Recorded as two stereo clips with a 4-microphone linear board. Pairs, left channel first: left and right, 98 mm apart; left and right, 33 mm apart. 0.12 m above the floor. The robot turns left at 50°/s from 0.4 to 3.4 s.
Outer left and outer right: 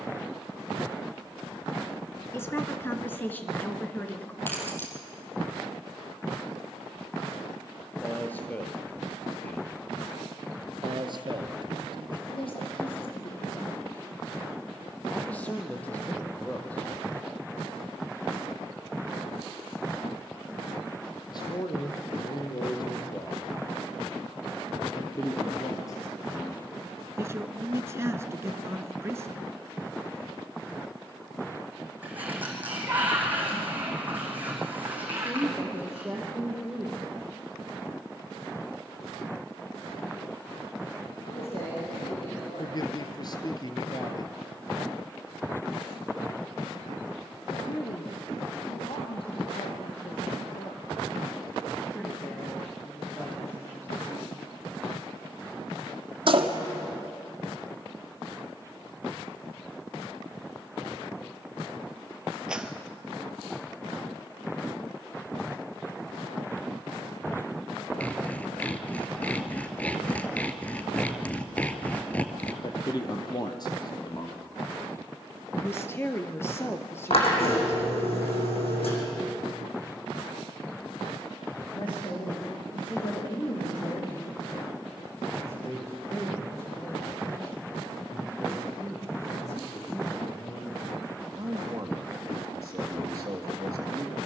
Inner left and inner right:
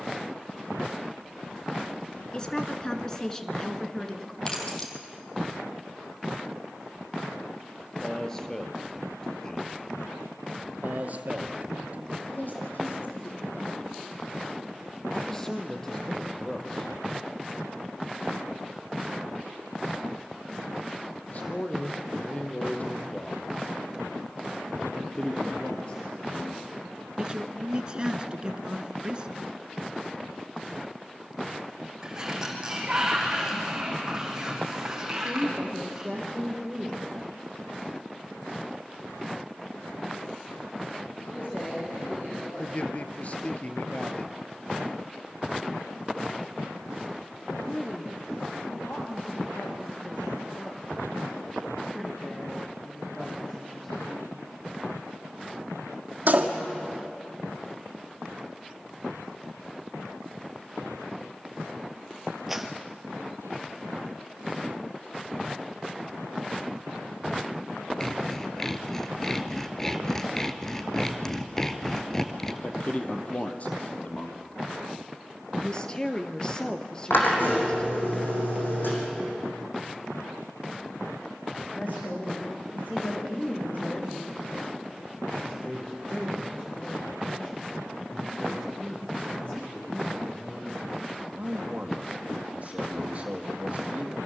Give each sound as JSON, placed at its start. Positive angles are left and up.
{"t": 2.3, "sound": "a woman speaking", "side_deg": 25, "distance_m": 1.6}
{"t": 4.5, "sound": "keys jangling", "side_deg": 20, "distance_m": 3.5}
{"t": 7.8, "sound": "a man speaking", "side_deg": 15, "distance_m": 2.5}
{"t": 10.6, "sound": "a man speaking", "side_deg": -50, "distance_m": 1.8}
{"t": 12.3, "sound": "a woman speaking", "side_deg": 60, "distance_m": 6.5}
{"t": 15.1, "sound": "a man speaking", "side_deg": 15, "distance_m": 3.0}
{"t": 21.3, "sound": "a man speaking", "side_deg": 45, "distance_m": 3.5}
{"t": 24.9, "sound": "a man speaking", "side_deg": 35, "distance_m": 2.5}
{"t": 27.2, "sound": "a man speaking", "side_deg": -25, "distance_m": 1.3}
{"t": 32.0, "sound": "a sliding door", "side_deg": -15, "distance_m": 5.5}
{"t": 35.0, "sound": "a woman speaking", "side_deg": -5, "distance_m": 4.0}
{"t": 41.2, "sound": "a man speaking", "side_deg": 75, "distance_m": 7.0}
{"t": 42.6, "sound": "a man speaking", "side_deg": 45, "distance_m": 1.8}
{"t": 47.5, "sound": "a woman speaking", "side_deg": 65, "distance_m": 3.0}
{"t": 51.9, "sound": "a woman speaking", "side_deg": 30, "distance_m": 7.0}
{"t": 56.3, "sound": "a door slam", "side_deg": -55, "distance_m": 3.0}
{"t": 62.5, "sound": "a clap", "side_deg": -10, "distance_m": 1.8}
{"t": 68.0, "sound": "sawing", "side_deg": 15, "distance_m": 1.4}
{"t": 72.6, "sound": "a man speaking", "side_deg": 45, "distance_m": 3.0}
{"t": 75.6, "sound": "a woman speaking", "side_deg": 25, "distance_m": 2.0}
{"t": 77.1, "sound": "a drill", "side_deg": 70, "distance_m": 7.0}
{"t": 81.7, "sound": "a woman speaking", "side_deg": 55, "distance_m": 8.5}
{"t": 85.4, "sound": "a man speaking", "side_deg": 35, "distance_m": 9.0}
{"t": 91.4, "sound": "a man speaking", "side_deg": -35, "distance_m": 4.5}